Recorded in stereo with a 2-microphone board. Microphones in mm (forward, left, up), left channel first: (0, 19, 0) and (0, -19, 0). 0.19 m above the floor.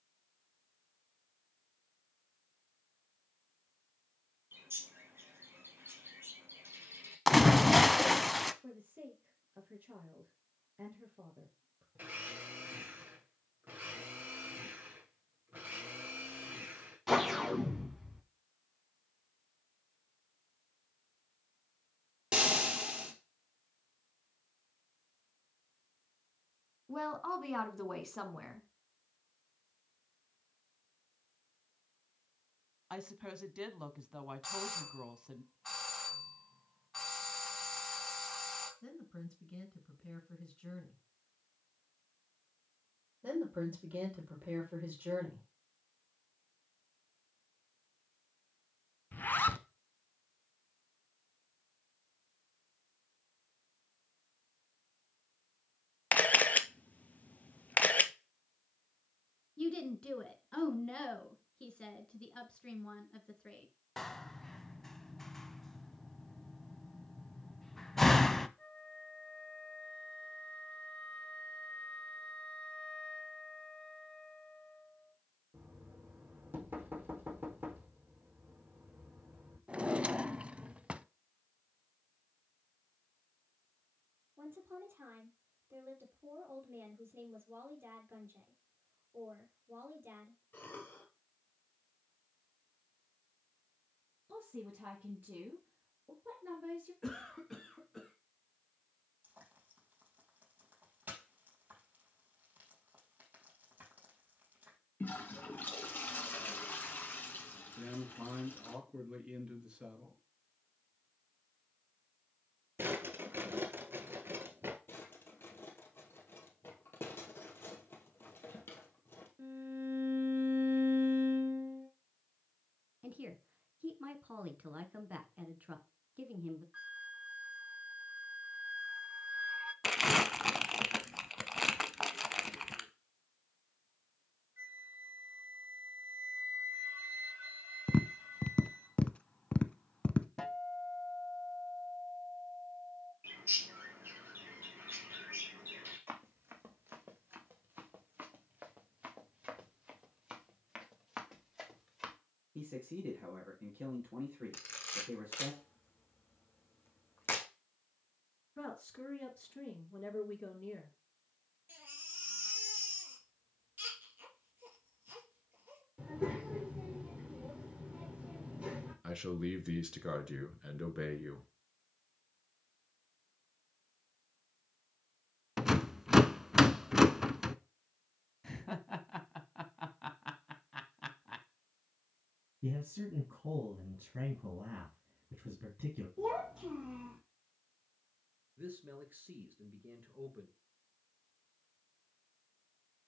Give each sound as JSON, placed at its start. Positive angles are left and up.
{"t": 4.5, "sound": "a bird", "side_deg": -80, "distance_m": 4.0}
{"t": 7.3, "sound": "a splash", "side_deg": 0, "distance_m": 0.7}
{"t": 8.6, "sound": "a woman speaking", "side_deg": -50, "distance_m": 4.5}
{"t": 11.9, "sound": "a blender", "side_deg": -50, "distance_m": 4.0}
{"t": 17.1, "sound": "a whoosh", "side_deg": -5, "distance_m": 1.7}
{"t": 22.3, "sound": "frying", "side_deg": -25, "distance_m": 4.0}
{"t": 26.9, "sound": "a woman speaking", "side_deg": 5, "distance_m": 2.0}
{"t": 32.9, "sound": "a woman speaking", "side_deg": -20, "distance_m": 1.3}
{"t": 34.4, "sound": "a doorbell", "side_deg": 10, "distance_m": 1.7}
{"t": 38.8, "sound": "a woman speaking", "side_deg": 20, "distance_m": 2.5}
{"t": 43.2, "sound": "a woman speaking", "side_deg": -45, "distance_m": 5.5}
{"t": 49.1, "sound": "a zipper", "side_deg": 55, "distance_m": 0.7}
{"t": 56.1, "sound": "a camera shutter", "side_deg": 40, "distance_m": 0.6}
{"t": 59.6, "sound": "a woman speaking", "side_deg": 25, "distance_m": 2.5}
{"t": 64.0, "sound": "a door slam", "side_deg": 10, "distance_m": 0.8}
{"t": 68.6, "sound": "a flute", "side_deg": 35, "distance_m": 1.3}
{"t": 75.5, "sound": "knocking", "side_deg": -55, "distance_m": 5.0}
{"t": 79.7, "sound": "a drawer", "side_deg": -30, "distance_m": 0.6}
{"t": 84.4, "sound": "a woman speaking", "side_deg": -70, "distance_m": 4.0}
{"t": 90.5, "sound": "a cough", "side_deg": 60, "distance_m": 3.5}
{"t": 94.3, "sound": "a woman speaking", "side_deg": -50, "distance_m": 3.5}
{"t": 97.0, "sound": "a cough", "side_deg": 5, "distance_m": 1.9}
{"t": 99.2, "sound": "frying", "side_deg": -50, "distance_m": 5.5}
{"t": 105.0, "sound": "a toilet flushing", "side_deg": 55, "distance_m": 2.5}
{"t": 107.8, "sound": "a man speaking", "side_deg": -25, "distance_m": 3.5}
{"t": 112.8, "sound": "a drawer", "side_deg": -70, "distance_m": 1.6}
{"t": 114.9, "sound": "a drawer", "side_deg": 65, "distance_m": 1.9}
{"t": 119.4, "sound": "a violin", "side_deg": -65, "distance_m": 2.5}
{"t": 123.0, "sound": "a woman speaking", "side_deg": -45, "distance_m": 1.9}
{"t": 126.7, "sound": "a flute", "side_deg": -30, "distance_m": 0.7}
{"t": 129.8, "sound": "crumpling", "side_deg": 0, "distance_m": 0.9}
{"t": 134.6, "sound": "a flute", "side_deg": -65, "distance_m": 4.5}
{"t": 137.9, "sound": "tapping", "side_deg": 30, "distance_m": 0.6}
{"t": 140.4, "sound": "a guitar", "side_deg": 15, "distance_m": 0.7}
{"t": 143.2, "sound": "a bird", "side_deg": -65, "distance_m": 4.0}
{"t": 146.1, "sound": "running footsteps", "side_deg": -80, "distance_m": 2.5}
{"t": 152.6, "sound": "a man speaking", "side_deg": -40, "distance_m": 4.0}
{"t": 154.5, "sound": "a camera shutter", "side_deg": 70, "distance_m": 1.9}
{"t": 158.6, "sound": "a woman speaking", "side_deg": 50, "distance_m": 2.5}
{"t": 161.7, "sound": "a baby crying", "side_deg": -55, "distance_m": 4.0}
{"t": 166.0, "sound": "a child speaking", "side_deg": -35, "distance_m": 4.5}
{"t": 169.0, "sound": "a man speaking", "side_deg": -20, "distance_m": 2.5}
{"t": 175.6, "sound": "a rattle", "side_deg": -10, "distance_m": 0.5}
{"t": 178.4, "sound": "laughter", "side_deg": 10, "distance_m": 1.1}
{"t": 182.6, "sound": "a man speaking", "side_deg": -60, "distance_m": 3.5}
{"t": 186.2, "sound": "a child speaking", "side_deg": -30, "distance_m": 3.5}
{"t": 188.6, "sound": "a man speaking", "side_deg": -50, "distance_m": 3.0}